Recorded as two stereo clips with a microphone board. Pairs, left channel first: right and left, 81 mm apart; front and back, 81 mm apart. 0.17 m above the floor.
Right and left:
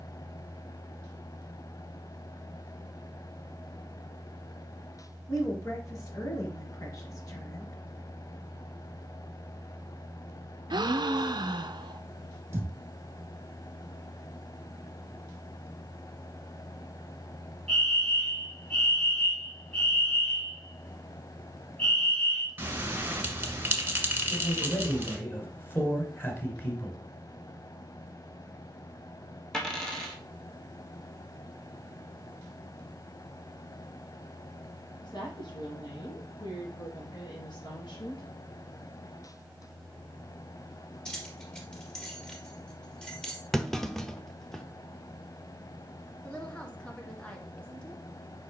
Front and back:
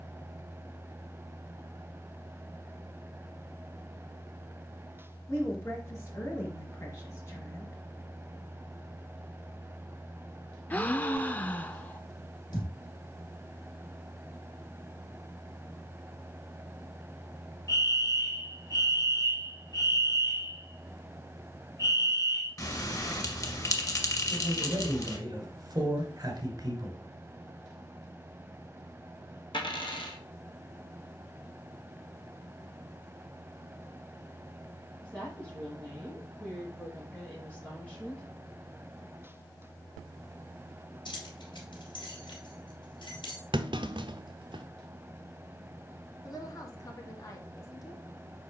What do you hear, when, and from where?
5.3 s a woman speaking: 50° right, 3.5 m
10.7 s a gasp: 70° left, 0.5 m
12.5 s a thud: 30° left, 2.0 m
17.7 s a fire alarm: 20° right, 3.5 m
22.6 s a bell: 30° left, 1.7 m
24.3 s a man speaking: 150° right, 2 m
29.5 s a dropped coin: 10° right, 1.7 m
35.0 s a woman speaking: 75° right, 3.5 m
41.0 s keys jangling: 10° right, 2.5 m
43.5 s a clunk: 175° right, 0.7 m
46.2 s a woman speaking: 20° right, 1.8 m